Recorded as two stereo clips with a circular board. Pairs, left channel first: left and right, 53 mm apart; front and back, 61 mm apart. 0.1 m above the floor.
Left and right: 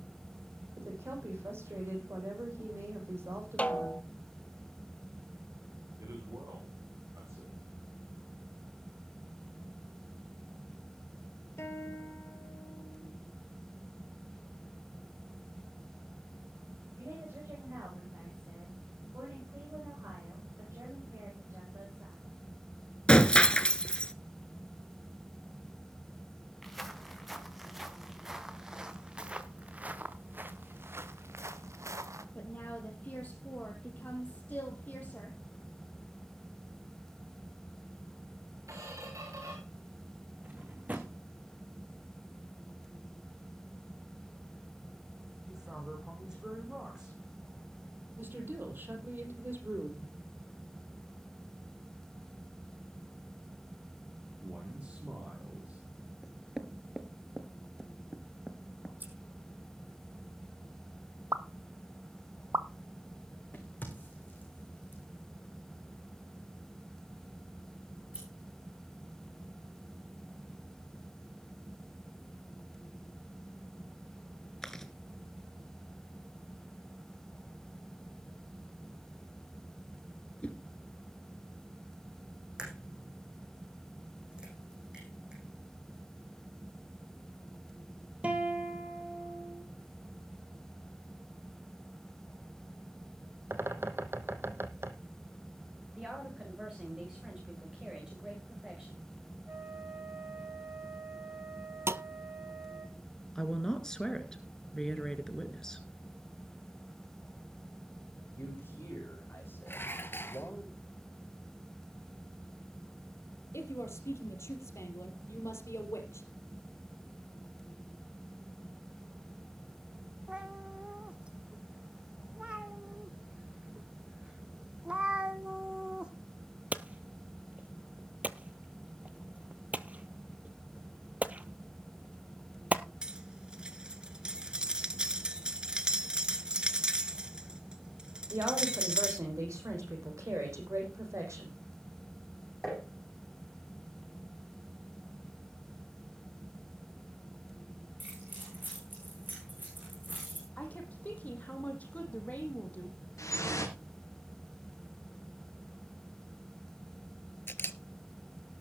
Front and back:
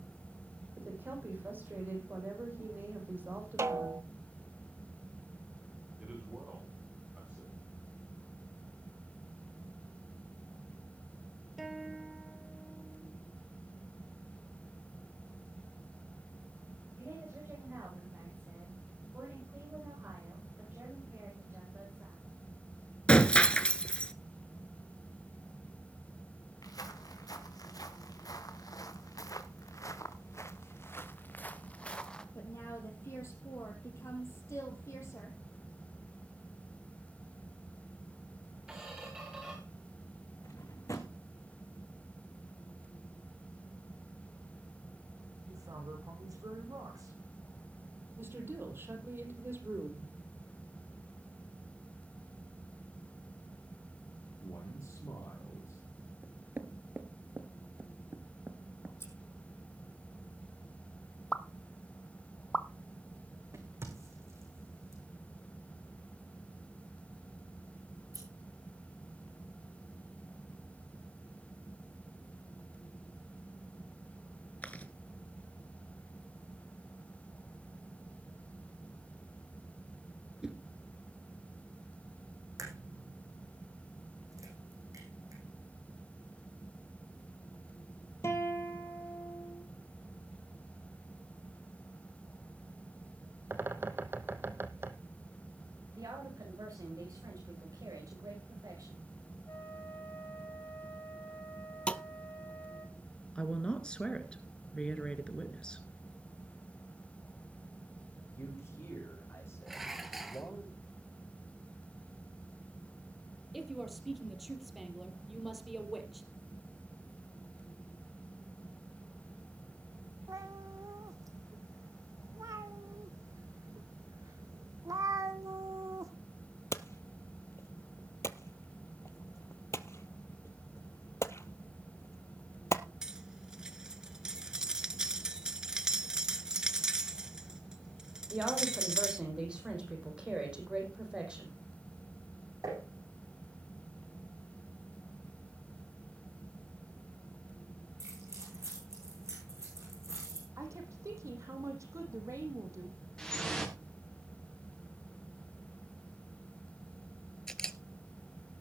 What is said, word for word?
The Kelpie frustrated whatever he may have resolved upon. It is well, I said. Today is Richard Howell, the man said. Born in Cleveland, Ohio, of German heritage on both sides. But now the fierce war becomes still fiercer. Found her upon these very rocks. Mister Dill shut me into this room. One smiles. The art of conversing these French people carry to great perfection. I will not swear it, reiterated the witness. You hear, I said. Well, if you are speaking the truth, Spangler, you must be a witch. The art of conversing these French people carry to great perfection. I kept thinking how much good the rain will do.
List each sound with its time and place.
0.8 s a woman speaking: 125° right, 5.5 m
3.6 s a snare drum: 150° left, 0.6 m
6.0 s a man speaking: 110° right, 6.5 m
11.6 s a guitar: 90° left, 1.8 m
17.0 s a woman speaking: 125° right, 8.5 m
23.1 s breaking glass: 45° left, 0.9 m
26.6 s footsteps: 5° left, 3 m; by 32.2 s 80° right, 1.7 m
32.4 s a woman speaking: 35° left, 3 m
38.7 s a squeak: 100° right, 6.5 m
40.4 s a drawer: 30° right, 2 m
45.5 s a man speaking: 170° right, 6 m
48.2 s a woman speaking: 135° right, 4 m
54.4 s a man speaking: 30° right, 3.5 m
56.2 s knocking: 165° right, 1.2 m
59.0 s scissors: 40° right, 4 m
61.3 s a pop: 75° right, 1.0 m
63.5 s a crack: 145° left, 3.5 m
68.0 s scissors: 165° right, 7.5 m
74.6 s chewing: 20° left, 1.0 m
80.4 s a whoosh: 115° left, 1.8 m
82.6 s a crack: 165° right, 6 m
88.2 s a guitar: 30° right, 2.5 m
93.5 s a bird: 130° right, 1.1 m
96.0 s a woman speaking: 165° right, 8.5 m
99.5 s a flute: 35° right, 4 m
101.9 s a thud: 70° right, 0.5 m
103.3 s a woman speaking: 35° left, 1.5 m
108.3 s a man speaking: 45° left, 6 m
109.7 s dishes clattering: 95° left, 1.1 m
113.5 s a woman speaking: 90° left, 3.5 m
120.3 s a cat meowing: 160° right, 1.4 m
126.7 s hammering: 35° right, 0.6 m
133.0 s cutlery clinking: 125° right, 0.7 m
138.3 s a woman speaking: 105° right, 5.5 m
142.6 s tapping: 175° left, 6.5 m
148.0 s keys jangling: 145° right, 6.5 m
150.6 s a woman speaking: 150° left, 3.5 m
153.2 s dripping: 80° left, 3.5 m
157.5 s a camera shutter: 75° left, 0.8 m